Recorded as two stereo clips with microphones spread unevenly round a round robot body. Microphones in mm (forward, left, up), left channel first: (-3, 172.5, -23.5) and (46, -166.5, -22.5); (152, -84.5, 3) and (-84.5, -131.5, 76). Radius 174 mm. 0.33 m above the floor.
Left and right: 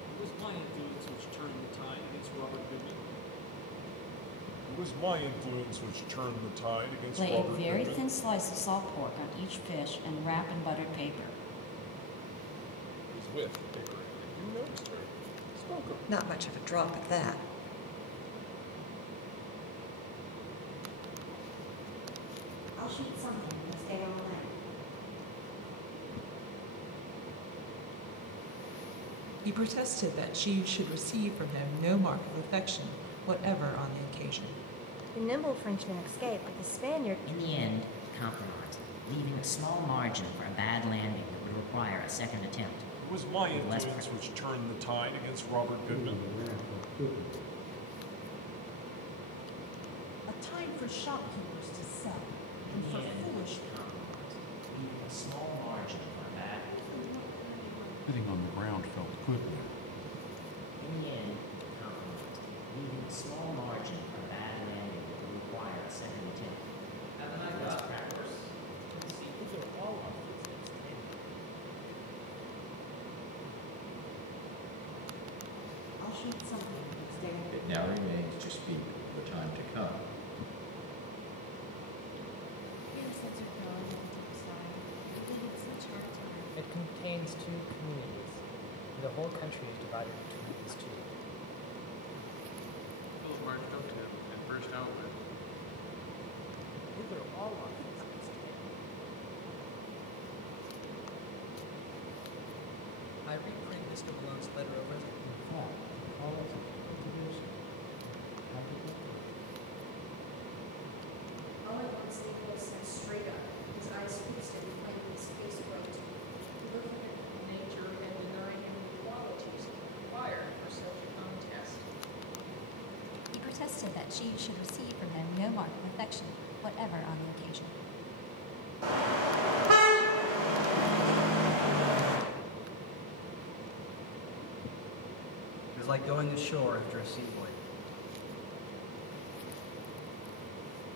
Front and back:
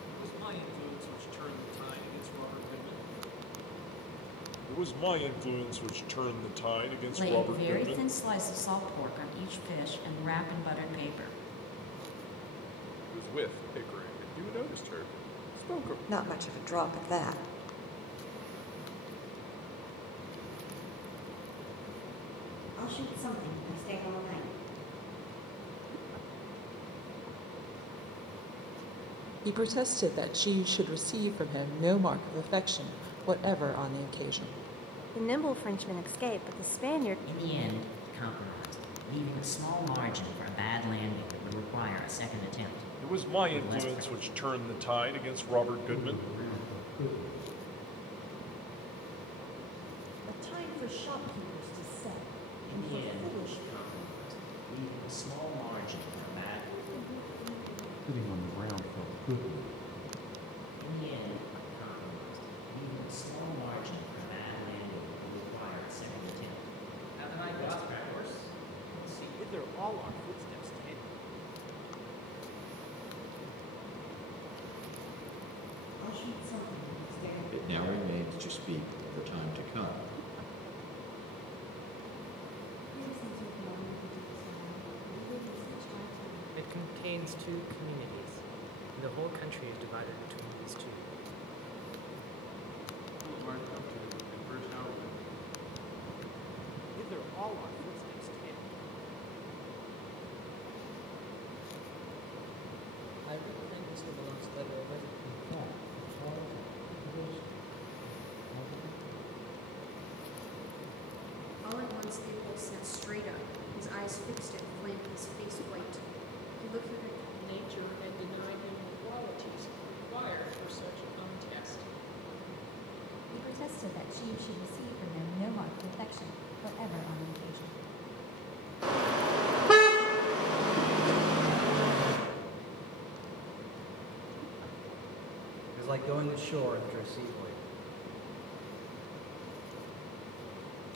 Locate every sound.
0.1 s a man speaking: 25° left, 3.5 m
4.7 s a man speaking: 10° right, 1.3 m
7.2 s a woman speaking: 25° left, 2.5 m
13.0 s a man speaking: 20° right, 1.3 m
16.1 s a woman speaking: 55° left, 1.4 m
22.8 s a woman speaking: 45° right, 9.5 m
29.4 s a woman speaking: 80° right, 1.4 m
35.1 s a woman speaking: straight ahead, 0.8 m
37.3 s a man speaking: 40° left, 3 m
43.0 s a man speaking: 75° right, 1.8 m
45.9 s a man speaking: 5° right, 4.5 m
50.3 s a woman speaking: 115° left, 1.9 m
52.7 s a man speaking: 60° right, 8 m
56.7 s a woman speaking: 50° left, 5 m
58.1 s a man speaking: 80° left, 1.8 m
60.8 s a man speaking: 15° left, 6.5 m
67.2 s a man speaking: 35° right, 8.5 m
69.4 s a man speaking: 45° right, 1.6 m
76.0 s a woman speaking: 35° left, 7.5 m
77.5 s a man speaking: 100° right, 4.5 m
82.9 s a woman speaking: 80° left, 6.5 m
86.6 s a man speaking: 170° left, 1.2 m
93.2 s a man speaking: 95° left, 3 m
97.0 s a man speaking: 35° left, 1.3 m
103.3 s a man speaking: 110° left, 1.8 m
105.2 s a man speaking: 70° left, 2.5 m
111.6 s a woman speaking: 75° right, 7 m
117.4 s a woman speaking: 50° right, 4.5 m
123.3 s a woman speaking: 85° left, 2 m
128.8 s a car horn: 80° right, 8 m
135.8 s a man speaking: 125° left, 1.6 m